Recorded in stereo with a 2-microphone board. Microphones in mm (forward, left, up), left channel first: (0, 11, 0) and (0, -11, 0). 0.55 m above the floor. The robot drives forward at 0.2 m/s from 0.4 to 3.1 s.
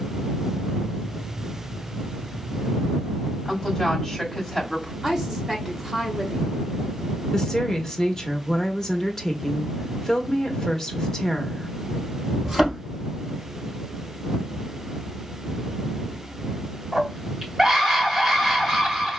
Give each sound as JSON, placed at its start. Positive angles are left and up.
{"t": 3.5, "sound": "a woman speaking", "side_deg": 5, "distance_m": 2.5}
{"t": 5.0, "sound": "a woman speaking", "side_deg": -20, "distance_m": 2.5}
{"t": 7.3, "sound": "a woman speaking", "side_deg": 25, "distance_m": 0.8}
{"t": 12.4, "sound": "a thud", "side_deg": -25, "distance_m": 2.0}
{"t": 16.9, "sound": "a scream", "side_deg": -25, "distance_m": 2.0}